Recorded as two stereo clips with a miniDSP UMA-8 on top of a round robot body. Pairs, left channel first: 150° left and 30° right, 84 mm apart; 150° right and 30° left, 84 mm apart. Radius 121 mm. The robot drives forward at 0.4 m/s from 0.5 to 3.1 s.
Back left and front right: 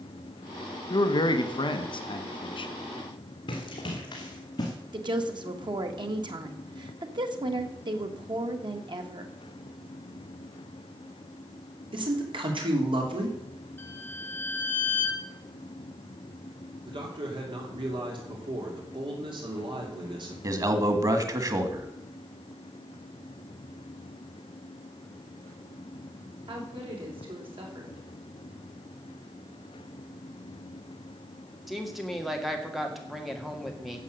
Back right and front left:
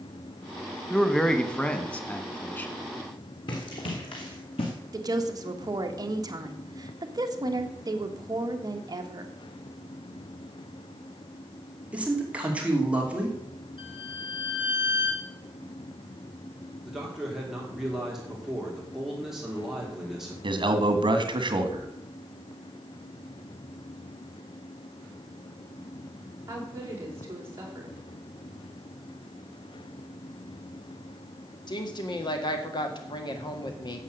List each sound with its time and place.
0.9 s a man speaking: 125° left, 1.2 m; by 2.7 s 145° left, 1.7 m
3.5 s running footsteps: straight behind, 2.5 m; by 4.7 s 165° right, 2.5 m
4.9 s a woman speaking: 10° right, 1.8 m
11.9 s a man speaking: 45° right, 3 m
13.8 s a violin: 140° right, 1.8 m
16.9 s a man speaking: 55° right, 2.5 m
20.4 s a man speaking: 10° left, 2 m
26.5 s a woman speaking: 25° right, 4.5 m
31.7 s a woman speaking: 120° right, 2 m